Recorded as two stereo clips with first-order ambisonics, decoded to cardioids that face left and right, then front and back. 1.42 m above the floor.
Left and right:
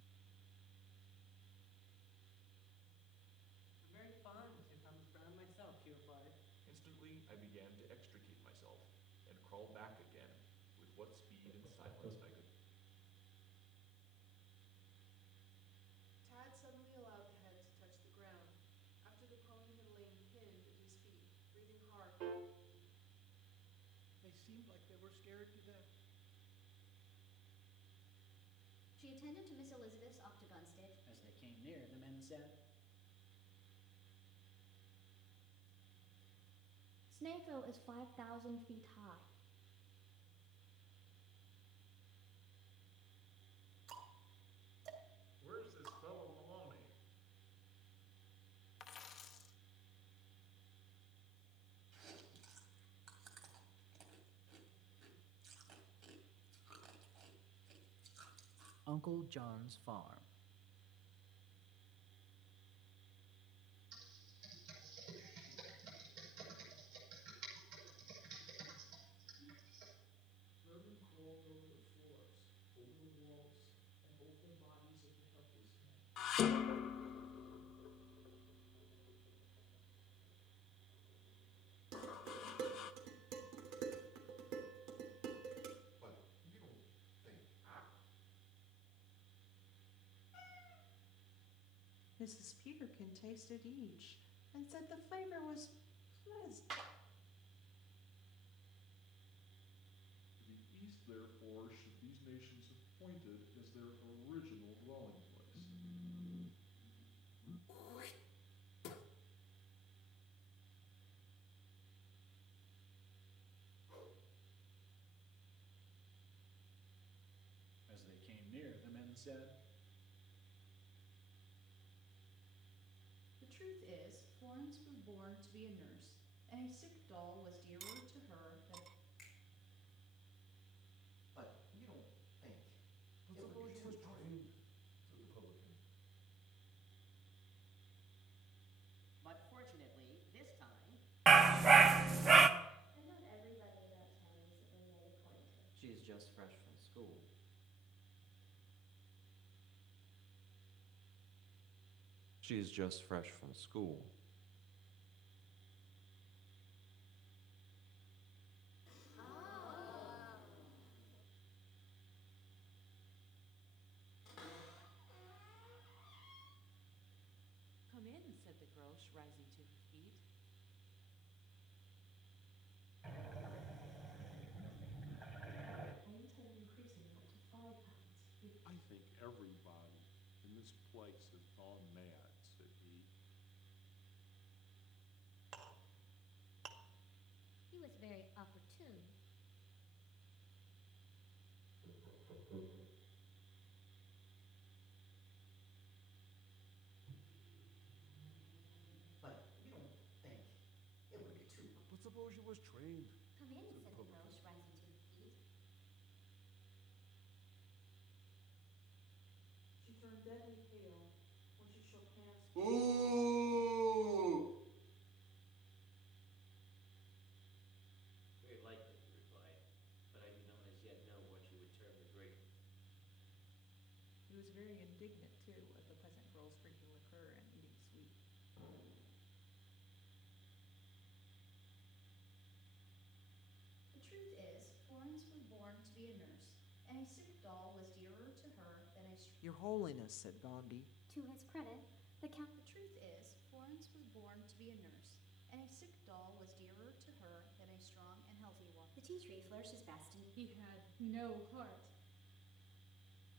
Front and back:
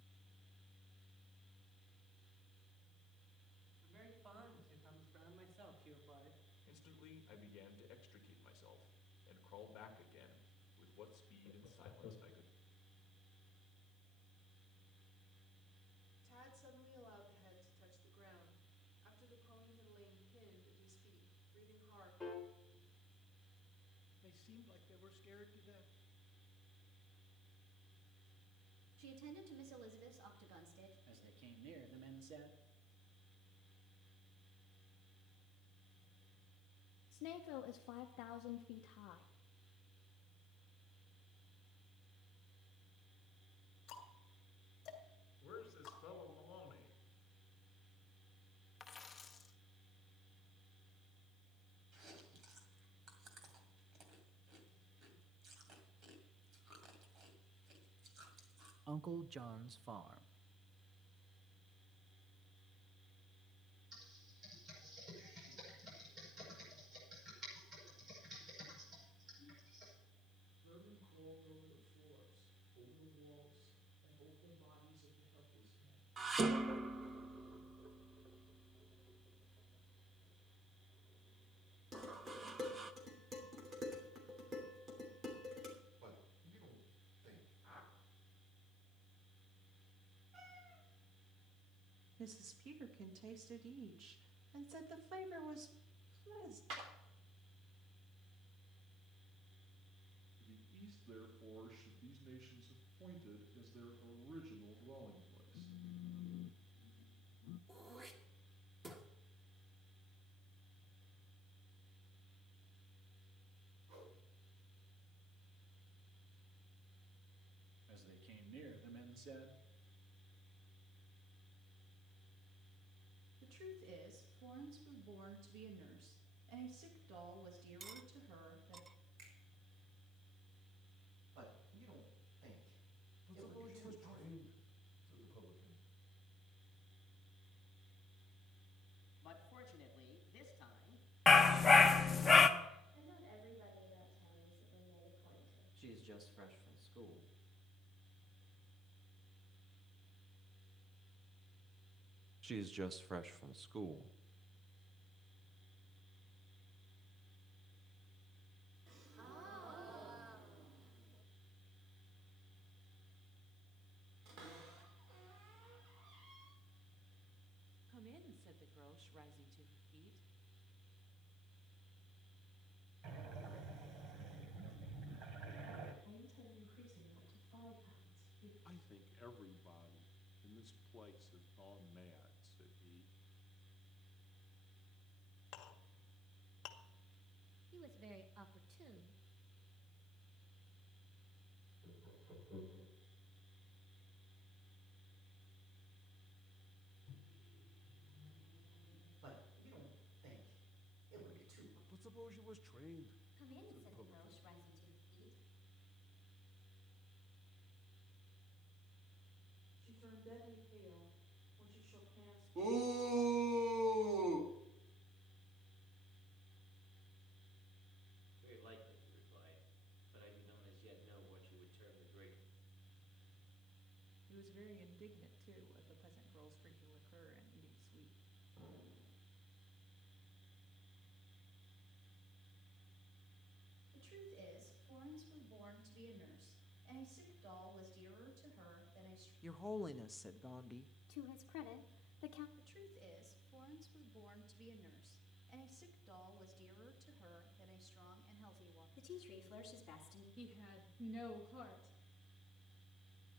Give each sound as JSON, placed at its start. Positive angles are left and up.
{"t": 3.8, "sound": "a man speaking", "azimuth_deg": 115, "distance_m": 4.0}
{"t": 6.7, "sound": "a man speaking", "azimuth_deg": -45, "distance_m": 2.5}
{"t": 11.4, "sound": "laughter", "azimuth_deg": -40, "distance_m": 1.8}
{"t": 16.2, "sound": "a woman speaking", "azimuth_deg": -125, "distance_m": 4.0}
{"t": 22.2, "sound": "a piano", "azimuth_deg": -85, "distance_m": 1.8}
{"t": 24.2, "sound": "a man speaking", "azimuth_deg": -55, "distance_m": 1.8}
{"t": 29.0, "sound": "a woman speaking", "azimuth_deg": 175, "distance_m": 3.0}
{"t": 31.1, "sound": "a man speaking", "azimuth_deg": 175, "distance_m": 2.0}
{"t": 37.1, "sound": "a woman speaking", "azimuth_deg": -30, "distance_m": 0.9}
{"t": 43.9, "sound": "ticking", "azimuth_deg": -50, "distance_m": 2.5}
{"t": 45.4, "sound": "a man speaking", "azimuth_deg": -45, "distance_m": 4.0}
{"t": 48.8, "sound": "a dropped coin", "azimuth_deg": 65, "distance_m": 0.8}
{"t": 51.9, "sound": "chewing", "azimuth_deg": -135, "distance_m": 2.0}
{"t": 58.9, "sound": "a man speaking", "azimuth_deg": -115, "distance_m": 0.5}
{"t": 63.9, "sound": "typing on a keyboard", "azimuth_deg": -115, "distance_m": 6.5}
{"t": 70.6, "sound": "a woman speaking", "azimuth_deg": 165, "distance_m": 4.0}
{"t": 76.2, "sound": "dishes clattering", "azimuth_deg": 120, "distance_m": 0.7}
{"t": 81.9, "sound": "dishes clattering", "azimuth_deg": -110, "distance_m": 3.0}
{"t": 86.0, "sound": "a man speaking", "azimuth_deg": -155, "distance_m": 6.5}
{"t": 87.6, "sound": "a whoosh", "azimuth_deg": -110, "distance_m": 2.5}
{"t": 90.3, "sound": "a cat meowing", "azimuth_deg": 140, "distance_m": 7.5}
{"t": 92.2, "sound": "a woman speaking", "azimuth_deg": 135, "distance_m": 1.9}
{"t": 96.7, "sound": "a clap", "azimuth_deg": -145, "distance_m": 3.5}
{"t": 100.4, "sound": "a man speaking", "azimuth_deg": 125, "distance_m": 2.0}
{"t": 105.5, "sound": "a phone buzzing", "azimuth_deg": 20, "distance_m": 0.5}
{"t": 107.7, "sound": "throat clearing", "azimuth_deg": 105, "distance_m": 1.5}
{"t": 113.9, "sound": "a whoosh", "azimuth_deg": 180, "distance_m": 5.5}
{"t": 117.9, "sound": "a man speaking", "azimuth_deg": -145, "distance_m": 2.5}
{"t": 123.4, "sound": "a woman speaking", "azimuth_deg": -150, "distance_m": 2.5}
{"t": 127.8, "sound": "cutlery clinking", "azimuth_deg": -120, "distance_m": 0.5}
{"t": 129.2, "sound": "a finger snap", "azimuth_deg": 165, "distance_m": 6.0}
{"t": 131.3, "sound": "a man speaking", "azimuth_deg": -170, "distance_m": 8.0}
{"t": 133.3, "sound": "a man speaking", "azimuth_deg": -115, "distance_m": 6.5}
{"t": 139.2, "sound": "a man speaking", "azimuth_deg": -45, "distance_m": 3.5}
{"t": 141.3, "sound": "a dog barking", "azimuth_deg": -65, "distance_m": 0.9}
{"t": 142.9, "sound": "a woman speaking", "azimuth_deg": -165, "distance_m": 6.0}
{"t": 145.8, "sound": "a man speaking", "azimuth_deg": -115, "distance_m": 2.0}
{"t": 152.4, "sound": "a man speaking", "azimuth_deg": -110, "distance_m": 0.7}
{"t": 158.9, "sound": "a gasp", "azimuth_deg": 130, "distance_m": 1.3}
{"t": 164.2, "sound": "a cupboard door", "azimuth_deg": 155, "distance_m": 5.0}
{"t": 167.9, "sound": "a woman speaking", "azimuth_deg": -120, "distance_m": 1.4}
{"t": 173.0, "sound": "breathing", "azimuth_deg": -160, "distance_m": 1.7}
{"t": 176.0, "sound": "a woman speaking", "azimuth_deg": -135, "distance_m": 8.0}
{"t": 178.7, "sound": "a man speaking", "azimuth_deg": 75, "distance_m": 0.9}
{"t": 185.5, "sound": "a clink", "azimuth_deg": -40, "distance_m": 1.1}
{"t": 187.7, "sound": "a woman speaking", "azimuth_deg": 125, "distance_m": 0.9}
{"t": 191.8, "sound": "laughter", "azimuth_deg": -120, "distance_m": 6.0}
{"t": 197.1, "sound": "a microwave", "azimuth_deg": -55, "distance_m": 3.5}
{"t": 199.2, "sound": "a man speaking", "azimuth_deg": -175, "distance_m": 4.5}
{"t": 201.9, "sound": "a man speaking", "azimuth_deg": -95, "distance_m": 0.8}
{"t": 203.4, "sound": "a woman speaking", "azimuth_deg": -45, "distance_m": 3.0}
{"t": 209.8, "sound": "a woman speaking", "azimuth_deg": 125, "distance_m": 4.5}
{"t": 212.6, "sound": "a shout", "azimuth_deg": -120, "distance_m": 2.5}
{"t": 218.4, "sound": "a man speaking", "azimuth_deg": -165, "distance_m": 4.0}
{"t": 224.3, "sound": "a woman speaking", "azimuth_deg": 125, "distance_m": 1.8}
{"t": 228.6, "sound": "an explosion", "azimuth_deg": 115, "distance_m": 3.5}
{"t": 233.9, "sound": "a woman speaking", "azimuth_deg": -170, "distance_m": 7.0}
{"t": 239.4, "sound": "a woman speaking", "azimuth_deg": 85, "distance_m": 0.7}
{"t": 241.1, "sound": "a woman speaking", "azimuth_deg": 0, "distance_m": 0.9}
{"t": 242.6, "sound": "a woman speaking", "azimuth_deg": -100, "distance_m": 1.9}
{"t": 249.0, "sound": "a woman speaking", "azimuth_deg": -65, "distance_m": 2.5}
{"t": 250.4, "sound": "a woman speaking", "azimuth_deg": -95, "distance_m": 1.8}